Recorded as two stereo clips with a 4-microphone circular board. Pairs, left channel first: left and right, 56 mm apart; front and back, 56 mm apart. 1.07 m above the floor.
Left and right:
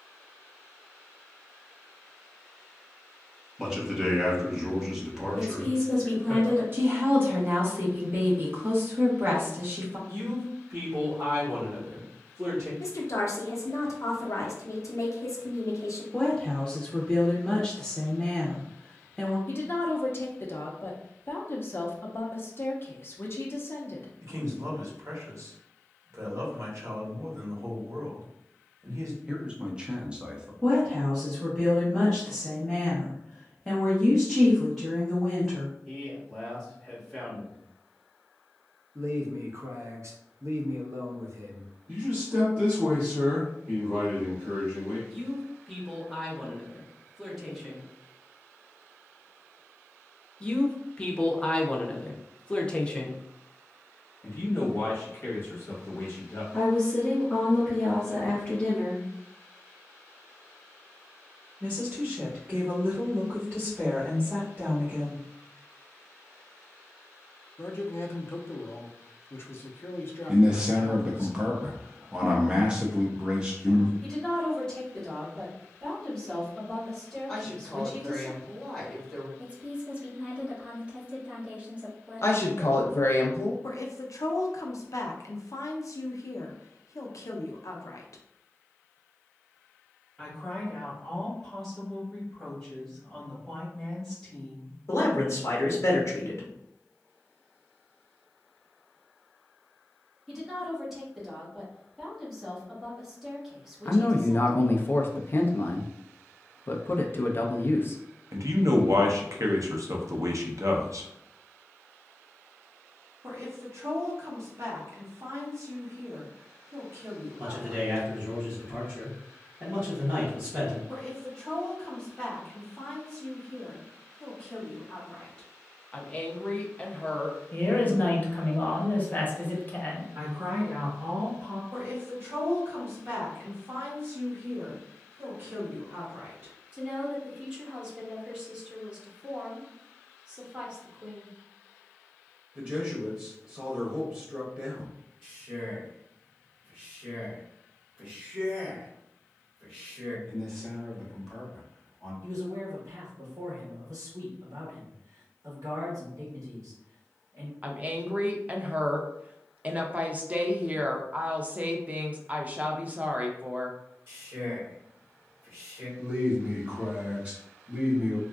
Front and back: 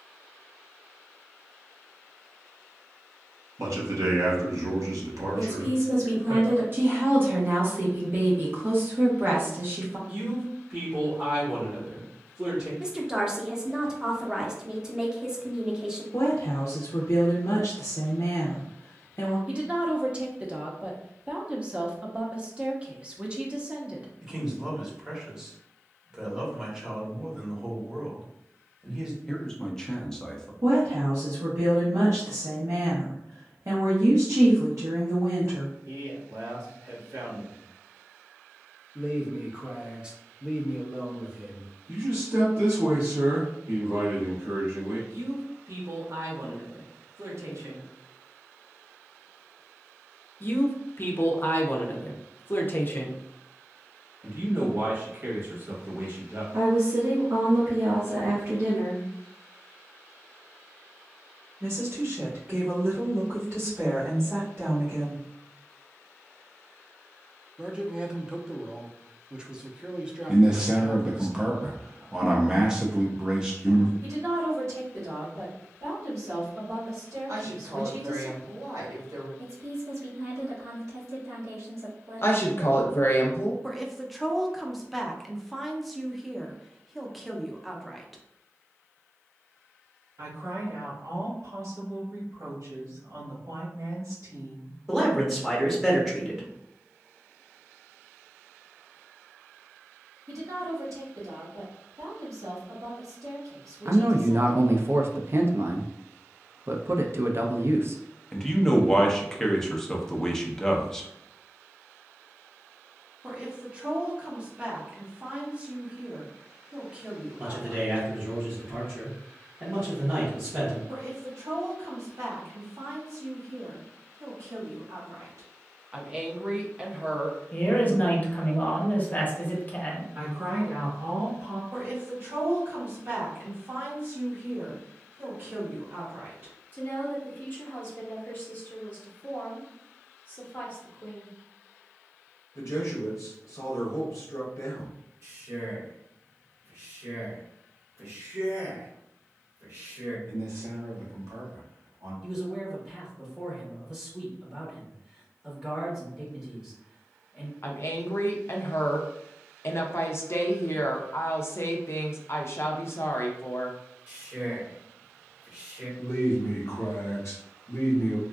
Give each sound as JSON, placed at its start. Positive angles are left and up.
{"t": 3.6, "sound": "a man speaking", "azimuth_deg": -170, "distance_m": 1.1}
{"t": 5.4, "sound": "a woman speaking", "azimuth_deg": 180, "distance_m": 1.4}
{"t": 6.7, "sound": "a woman speaking", "azimuth_deg": -135, "distance_m": 1.0}
{"t": 10.1, "sound": "a man speaking", "azimuth_deg": -125, "distance_m": 1.3}
{"t": 12.8, "sound": "a woman speaking", "azimuth_deg": 105, "distance_m": 0.8}
{"t": 16.1, "sound": "a woman speaking", "azimuth_deg": 5, "distance_m": 0.5}
{"t": 19.5, "sound": "a woman speaking", "azimuth_deg": 120, "distance_m": 0.7}
{"t": 24.2, "sound": "a man speaking", "azimuth_deg": -100, "distance_m": 1.1}
{"t": 29.3, "sound": "a man speaking", "azimuth_deg": -60, "distance_m": 0.6}
{"t": 30.6, "sound": "a woman speaking", "azimuth_deg": 180, "distance_m": 0.9}
{"t": 35.9, "sound": "a man speaking", "azimuth_deg": 180, "distance_m": 1.9}
{"t": 39.0, "sound": "a man speaking", "azimuth_deg": -110, "distance_m": 0.7}
{"t": 41.9, "sound": "a man speaking", "azimuth_deg": -160, "distance_m": 1.8}
{"t": 45.1, "sound": "a man speaking", "azimuth_deg": -175, "distance_m": 0.9}
{"t": 50.4, "sound": "a man speaking", "azimuth_deg": 25, "distance_m": 0.6}
{"t": 54.2, "sound": "a man speaking", "azimuth_deg": 135, "distance_m": 1.0}
{"t": 56.5, "sound": "a woman speaking", "azimuth_deg": 160, "distance_m": 1.6}
{"t": 61.6, "sound": "a woman speaking", "azimuth_deg": -135, "distance_m": 2.0}
{"t": 67.6, "sound": "a man speaking", "azimuth_deg": 110, "distance_m": 0.8}
{"t": 70.3, "sound": "a man speaking", "azimuth_deg": -130, "distance_m": 0.5}
{"t": 74.0, "sound": "a woman speaking", "azimuth_deg": 170, "distance_m": 1.4}
{"t": 77.3, "sound": "a woman speaking", "azimuth_deg": 170, "distance_m": 1.4}
{"t": 79.4, "sound": "a woman speaking", "azimuth_deg": -155, "distance_m": 1.3}
{"t": 82.2, "sound": "a woman speaking", "azimuth_deg": 50, "distance_m": 0.7}
{"t": 83.6, "sound": "a woman speaking", "azimuth_deg": 90, "distance_m": 0.6}
{"t": 90.2, "sound": "a woman speaking", "azimuth_deg": 175, "distance_m": 1.9}
{"t": 94.9, "sound": "a man speaking", "azimuth_deg": 90, "distance_m": 1.0}
{"t": 100.3, "sound": "a woman speaking", "azimuth_deg": -175, "distance_m": 1.2}
{"t": 103.8, "sound": "a man speaking", "azimuth_deg": 140, "distance_m": 0.5}
{"t": 108.3, "sound": "a man speaking", "azimuth_deg": -80, "distance_m": 0.6}
{"t": 113.2, "sound": "a woman speaking", "azimuth_deg": -115, "distance_m": 1.0}
{"t": 117.4, "sound": "a man speaking", "azimuth_deg": -140, "distance_m": 1.1}
{"t": 120.9, "sound": "a woman speaking", "azimuth_deg": 170, "distance_m": 1.6}
{"t": 125.9, "sound": "a woman speaking", "azimuth_deg": 130, "distance_m": 0.7}
{"t": 127.5, "sound": "a woman speaking", "azimuth_deg": 45, "distance_m": 0.8}
{"t": 130.2, "sound": "a woman speaking", "azimuth_deg": -125, "distance_m": 1.2}
{"t": 131.7, "sound": "a woman speaking", "azimuth_deg": -130, "distance_m": 1.7}
{"t": 136.7, "sound": "a woman speaking", "azimuth_deg": -35, "distance_m": 0.9}
{"t": 142.6, "sound": "a man speaking", "azimuth_deg": -25, "distance_m": 0.8}
{"t": 145.2, "sound": "a man speaking", "azimuth_deg": -170, "distance_m": 1.7}
{"t": 150.3, "sound": "a man speaking", "azimuth_deg": 180, "distance_m": 1.7}
{"t": 152.2, "sound": "a man speaking", "azimuth_deg": -105, "distance_m": 1.1}
{"t": 157.6, "sound": "a woman speaking", "azimuth_deg": -30, "distance_m": 0.5}
{"t": 164.1, "sound": "a man speaking", "azimuth_deg": -125, "distance_m": 1.4}
{"t": 166.0, "sound": "a man speaking", "azimuth_deg": -25, "distance_m": 1.0}